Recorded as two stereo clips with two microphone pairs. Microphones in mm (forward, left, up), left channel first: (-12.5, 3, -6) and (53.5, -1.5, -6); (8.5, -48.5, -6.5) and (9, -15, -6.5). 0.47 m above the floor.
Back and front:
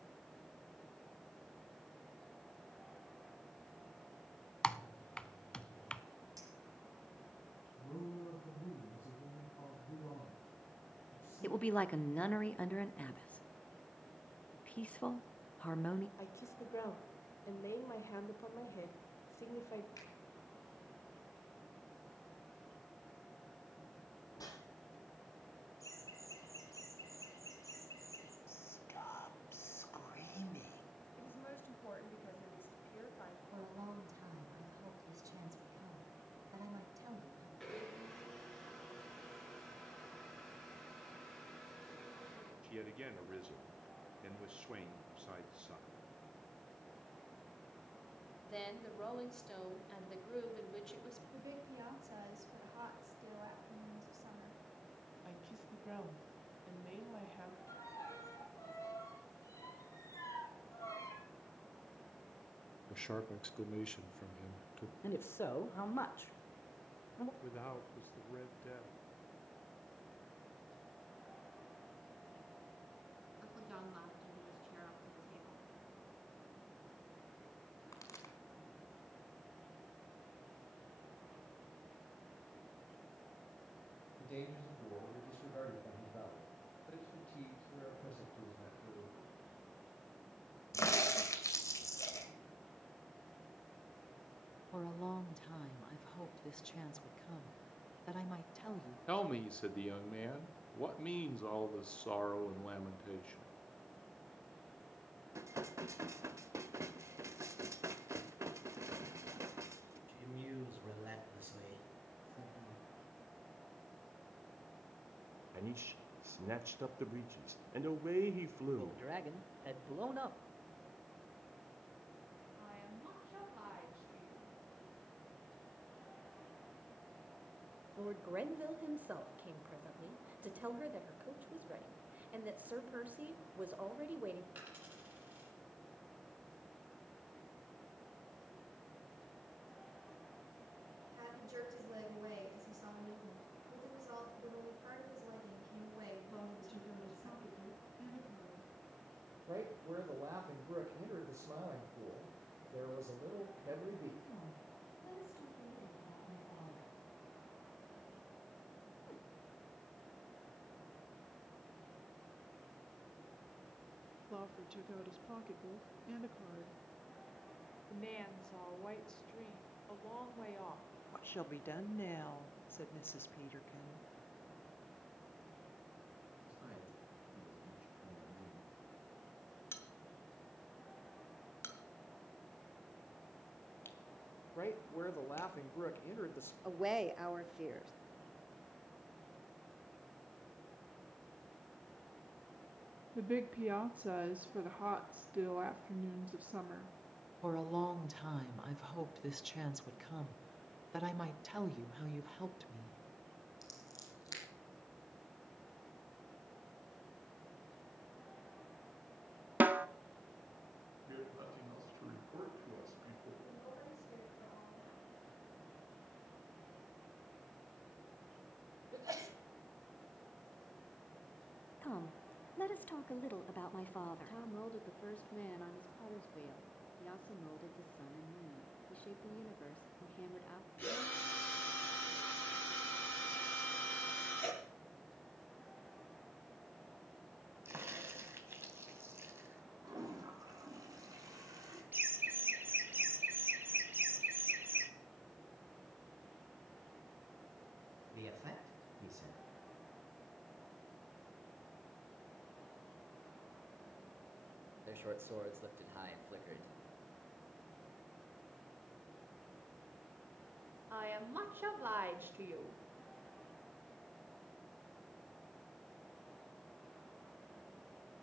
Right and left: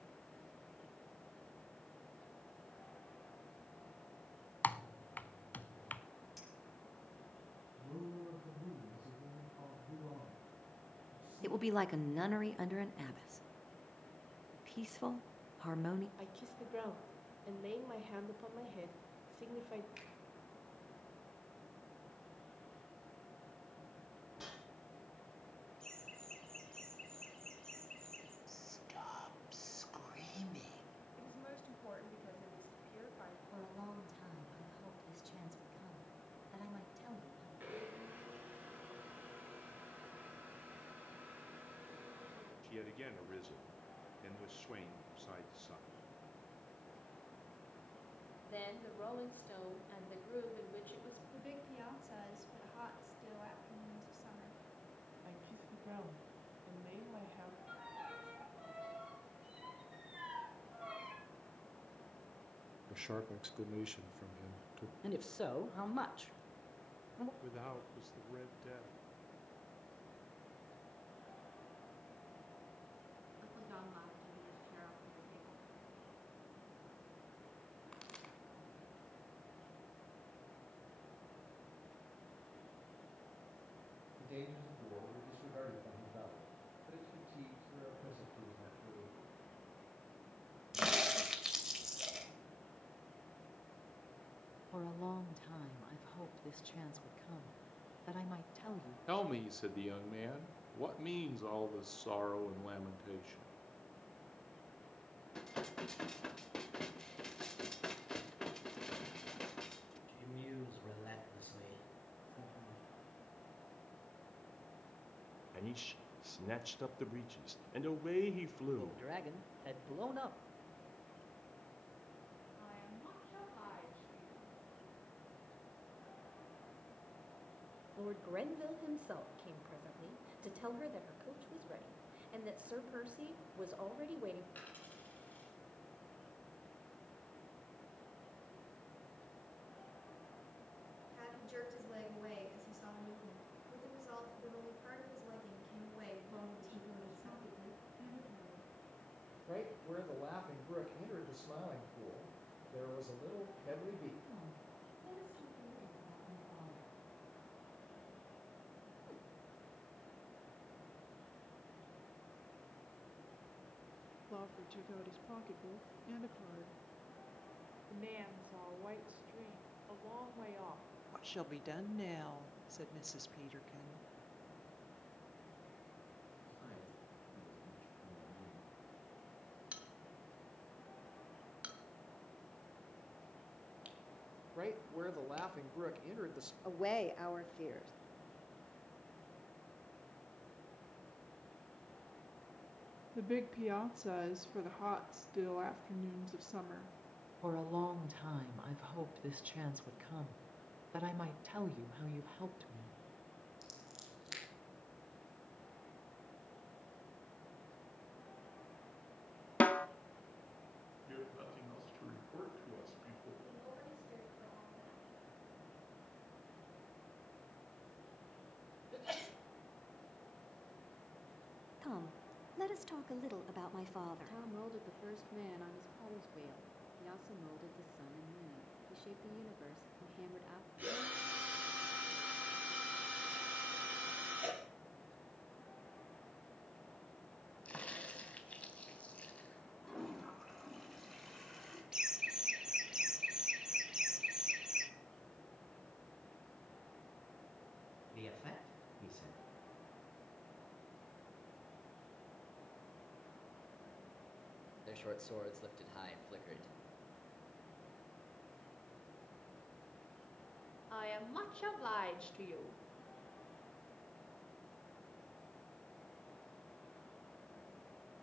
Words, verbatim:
It will be like a nunnery under an abbess. Peaceful, harmonious. I kissed the ground, and laying my hand upon my head, signified. Stop screaming. It is most important because it is purified. For a long time, I've hoped this chance would come, that I might tell you. She had again arisen, and was swaying from side to side. Then the rolling stone and the groove in which it was put. The big piazzas for the hot, still afternoons of summer. I kissed the ground and laid my hand. A sharp exclamation from him took. And if so, how much? Without was the Red Death. Uncle John laughed and moved his chair up to the table. The dangers of war were disregarded by his valet, but its fatigues were oppressive to his natural order. For a long time, I've hoped this chance would come, that I might tell you. Tell me, said the young man, what means all this sorrow and lamentation? She mused relentlessly. And he sh snatched up the breeches, and away he flew. The dragon had blown up. I am much obliged to you. Lord Grenville himself came presently to tell her that her coach was ready, and that Sir Percy was already waiting. Hadden jerked his leg away as he saw the movement, with the result that only part of his legging came away while he was completely stopped. Right where the Laughing Brook entered the Smiling Pool, there was a little pebbly beach. Oh, let us talk a little about my father. Lawford took out his pocketbook and a card. The man saw a white stream a long way off. What shall be done now? Said Missus Peterkin. Right where the Laughing Brook entered the... Away our fears. The big piazza is for the hot, still afternoons of summer. For a long time, I've hoped this chance would come, that I might tell you how you've helped me. You have nothing else to report to us, people. We've already scared for all that. Come, let us talk a little about my father. Tom molded the first man on his potter's wheel. He also molded the sun and moon. He shaped the universe and hammered out. The effect, he said. Their short swords lifted high and flickered. I am much obliged to you.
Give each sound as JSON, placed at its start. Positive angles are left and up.
{"t": 4.6, "sound": "typing on a keyboard", "azimuth_deg": -110, "distance_m": 0.7}
{"t": 6.4, "sound": "a clink", "azimuth_deg": 0, "distance_m": 8.0}
{"t": 7.8, "sound": "a man speaking", "azimuth_deg": 120, "distance_m": 4.5}
{"t": 11.4, "sound": "a woman speaking", "azimuth_deg": -160, "distance_m": 0.7}
{"t": 16.2, "sound": "a woman speaking", "azimuth_deg": 155, "distance_m": 2.0}
{"t": 20.0, "sound": "a finger snap", "azimuth_deg": 155, "distance_m": 10.0}
{"t": 24.3, "sound": "a whoosh", "azimuth_deg": 160, "distance_m": 7.5}
{"t": 25.8, "sound": "laughter", "azimuth_deg": -160, "distance_m": 4.0}
{"t": 28.5, "sound": "whispering", "azimuth_deg": -165, "distance_m": 1.5}
{"t": 31.2, "sound": "a woman speaking", "azimuth_deg": -130, "distance_m": 2.0}
{"t": 33.5, "sound": "a woman speaking", "azimuth_deg": 0, "distance_m": 3.0}
{"t": 37.6, "sound": "a blender", "azimuth_deg": 100, "distance_m": 6.5}
{"t": 42.6, "sound": "a man speaking", "azimuth_deg": -50, "distance_m": 1.1}
{"t": 48.4, "sound": "a woman speaking", "azimuth_deg": -100, "distance_m": 2.5}
{"t": 51.3, "sound": "a woman speaking", "azimuth_deg": 5, "distance_m": 3.5}
{"t": 55.2, "sound": "a woman speaking", "azimuth_deg": 80, "distance_m": 3.0}
{"t": 57.7, "sound": "a violin", "azimuth_deg": 145, "distance_m": 3.5}
{"t": 62.9, "sound": "a man speaking", "azimuth_deg": 120, "distance_m": 1.1}
{"t": 65.0, "sound": "a man speaking", "azimuth_deg": -155, "distance_m": 1.2}
{"t": 67.4, "sound": "a man speaking", "azimuth_deg": -165, "distance_m": 0.8}
{"t": 73.4, "sound": "a woman speaking", "azimuth_deg": 75, "distance_m": 5.5}
{"t": 77.9, "sound": "a pop", "azimuth_deg": -155, "distance_m": 4.0}
{"t": 84.2, "sound": "a man speaking", "azimuth_deg": 110, "distance_m": 2.5}
{"t": 90.7, "sound": "a crack", "azimuth_deg": 160, "distance_m": 2.5}
{"t": 94.7, "sound": "a woman speaking", "azimuth_deg": -110, "distance_m": 0.9}
{"t": 99.1, "sound": "a man speaking", "azimuth_deg": -140, "distance_m": 1.3}
{"t": 105.3, "sound": "dishes clattering", "azimuth_deg": -25, "distance_m": 1.2}
{"t": 110.1, "sound": "a man speaking", "azimuth_deg": -60, "distance_m": 4.0}
{"t": 115.5, "sound": "a man speaking", "azimuth_deg": -10, "distance_m": 1.0}
{"t": 118.8, "sound": "a man speaking", "azimuth_deg": 50, "distance_m": 1.0}
{"t": 122.6, "sound": "a woman speaking", "azimuth_deg": -60, "distance_m": 3.5}
{"t": 128.0, "sound": "a woman speaking", "azimuth_deg": 55, "distance_m": 1.8}
{"t": 134.6, "sound": "a dropped coin", "azimuth_deg": -60, "distance_m": 6.0}
{"t": 141.1, "sound": "a woman speaking", "azimuth_deg": 0, "distance_m": 7.0}
{"t": 146.3, "sound": "a woman speaking", "azimuth_deg": 90, "distance_m": 6.0}
{"t": 149.5, "sound": "a man speaking", "azimuth_deg": -10, "distance_m": 2.5}
{"t": 154.2, "sound": "a woman speaking", "azimuth_deg": 130, "distance_m": 5.0}
{"t": 159.1, "sound": "a cat meowing", "azimuth_deg": -140, "distance_m": 1.2}
{"t": 164.3, "sound": "a woman speaking", "azimuth_deg": -70, "distance_m": 0.8}
{"t": 167.9, "sound": "a woman speaking", "azimuth_deg": 100, "distance_m": 1.7}
{"t": 171.1, "sound": "a woman speaking", "azimuth_deg": -175, "distance_m": 0.8}
{"t": 176.4, "sound": "a man speaking", "azimuth_deg": -70, "distance_m": 4.5}
{"t": 179.7, "sound": "a bell", "azimuth_deg": 130, "distance_m": 1.9}
{"t": 184.6, "sound": "a man speaking", "azimuth_deg": 145, "distance_m": 1.1}
{"t": 186.6, "sound": "a woman speaking", "azimuth_deg": -75, "distance_m": 0.8}
{"t": 193.2, "sound": "a woman speaking", "azimuth_deg": 35, "distance_m": 0.8}
{"t": 197.4, "sound": "a woman speaking", "azimuth_deg": 80, "distance_m": 1.1}
{"t": 203.6, "sound": "scissors", "azimuth_deg": 160, "distance_m": 4.5}
{"t": 209.6, "sound": "a snare drum", "azimuth_deg": -60, "distance_m": 0.6}
{"t": 211.1, "sound": "a man speaking", "azimuth_deg": 0, "distance_m": 6.5}
{"t": 213.4, "sound": "a woman speaking", "azimuth_deg": 140, "distance_m": 9.0}
{"t": 218.9, "sound": "a sneeze", "azimuth_deg": 0, "distance_m": 2.5}
{"t": 221.8, "sound": "a woman speaking", "azimuth_deg": 165, "distance_m": 1.0}
{"t": 224.2, "sound": "a woman speaking", "azimuth_deg": 130, "distance_m": 0.9}
{"t": 230.8, "sound": "a drill", "azimuth_deg": 120, "distance_m": 8.5}
{"t": 237.7, "sound": "a crack", "azimuth_deg": -50, "distance_m": 2.5}
{"t": 239.8, "sound": "a toilet flushing", "azimuth_deg": -15, "distance_m": 4.5}
{"t": 241.9, "sound": "laughter", "azimuth_deg": 30, "distance_m": 0.9}
{"t": 248.1, "sound": "a man speaking", "azimuth_deg": -35, "distance_m": 5.5}
{"t": 254.9, "sound": "a man speaking", "azimuth_deg": -40, "distance_m": 1.7}
{"t": 260.9, "sound": "a woman speaking", "azimuth_deg": -50, "distance_m": 1.7}